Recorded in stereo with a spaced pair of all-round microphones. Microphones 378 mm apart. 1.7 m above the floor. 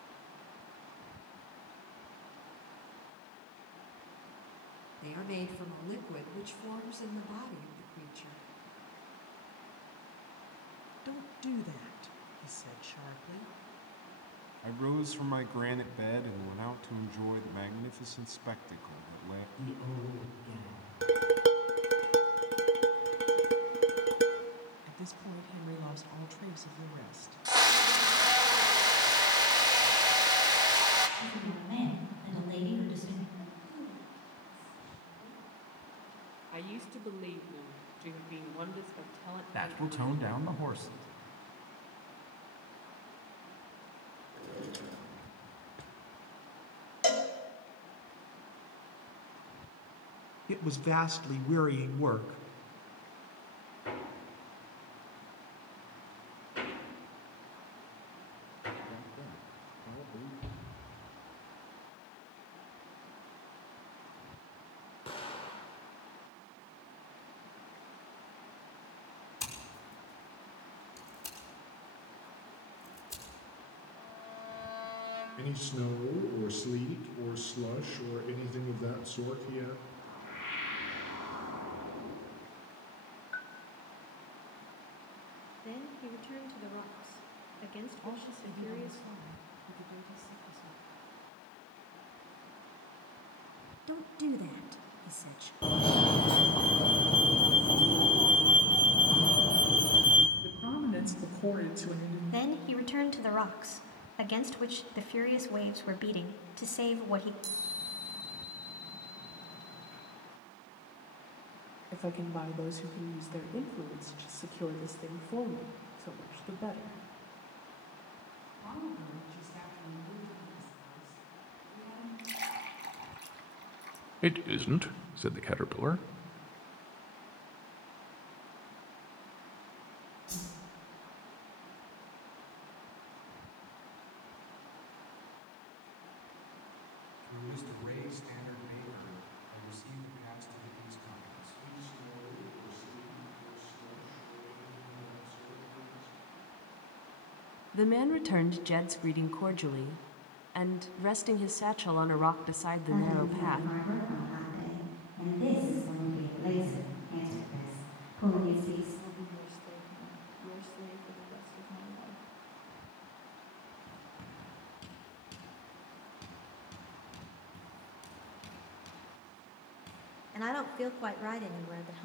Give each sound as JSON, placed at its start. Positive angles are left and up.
{"t": 5.0, "sound": "a woman speaking", "side_deg": 45, "distance_m": 2.5}
{"t": 11.1, "sound": "a woman speaking", "side_deg": 85, "distance_m": 1.1}
{"t": 14.6, "sound": "a man speaking", "side_deg": -90, "distance_m": 1.0}
{"t": 19.6, "sound": "a man speaking", "side_deg": 40, "distance_m": 5.5}
{"t": 21.0, "sound": "dishes clattering", "side_deg": -35, "distance_m": 0.8}
{"t": 24.9, "sound": "a woman speaking", "side_deg": -70, "distance_m": 1.6}
{"t": 27.4, "sound": "a scream", "side_deg": -10, "distance_m": 3.0}
{"t": 31.2, "sound": "a woman speaking", "side_deg": 80, "distance_m": 8.0}
{"t": 33.4, "sound": "a woman speaking", "side_deg": 60, "distance_m": 8.0}
{"t": 36.5, "sound": "a woman speaking", "side_deg": -20, "distance_m": 2.5}
{"t": 39.5, "sound": "a man speaking", "side_deg": -75, "distance_m": 1.5}
{"t": 44.3, "sound": "a drawer", "side_deg": -35, "distance_m": 1.7}
{"t": 47.0, "sound": "a cowbell", "side_deg": 60, "distance_m": 2.5}
{"t": 50.5, "sound": "a man speaking", "side_deg": 50, "distance_m": 1.3}
{"t": 53.9, "sound": "hammering", "side_deg": 40, "distance_m": 6.0}
{"t": 58.8, "sound": "a man speaking", "side_deg": 35, "distance_m": 1.7}
{"t": 60.4, "sound": "a shout", "side_deg": -20, "distance_m": 3.5}
{"t": 65.1, "sound": "an explosion", "side_deg": 15, "distance_m": 2.5}
{"t": 69.4, "sound": "scissors", "side_deg": 5, "distance_m": 5.0}
{"t": 74.0, "sound": "a violin", "side_deg": -10, "distance_m": 3.5}
{"t": 75.4, "sound": "a man speaking", "side_deg": 35, "distance_m": 2.5}
{"t": 79.8, "sound": "a whoosh", "side_deg": 55, "distance_m": 2.0}
{"t": 83.3, "sound": "a bell", "side_deg": 50, "distance_m": 1.1}
{"t": 85.6, "sound": "a woman speaking", "side_deg": 20, "distance_m": 2.5}
{"t": 88.0, "sound": "a woman speaking", "side_deg": -75, "distance_m": 1.8}
{"t": 93.9, "sound": "a woman speaking", "side_deg": -45, "distance_m": 1.4}
{"t": 95.6, "sound": "a fire alarm", "side_deg": 15, "distance_m": 2.5}
{"t": 100.4, "sound": "a woman speaking", "side_deg": 30, "distance_m": 3.0}
{"t": 102.3, "sound": "a woman speaking", "side_deg": 70, "distance_m": 1.3}
{"t": 107.4, "sound": "a chime", "side_deg": 65, "distance_m": 7.5}
{"t": 111.9, "sound": "a woman speaking", "side_deg": 5, "distance_m": 3.0}
{"t": 118.6, "sound": "a woman speaking", "side_deg": 55, "distance_m": 7.0}
{"t": 122.2, "sound": "a splash", "side_deg": -30, "distance_m": 1.7}
{"t": 124.2, "sound": "a man speaking", "side_deg": -5, "distance_m": 0.9}
{"t": 130.3, "sound": "a whoosh", "side_deg": 85, "distance_m": 6.5}
{"t": 137.2, "sound": "a man speaking", "side_deg": -85, "distance_m": 5.0}
{"t": 141.6, "sound": "a man speaking", "side_deg": 65, "distance_m": 8.5}
{"t": 147.7, "sound": "a woman speaking", "side_deg": 65, "distance_m": 0.9}
{"t": 152.9, "sound": "a woman speaking", "side_deg": 50, "distance_m": 7.5}
{"t": 159.0, "sound": "a woman speaking", "side_deg": 20, "distance_m": 3.0}
{"t": 163.9, "sound": "writing", "side_deg": 50, "distance_m": 5.0}
{"t": 170.3, "sound": "a woman speaking", "side_deg": 0, "distance_m": 3.0}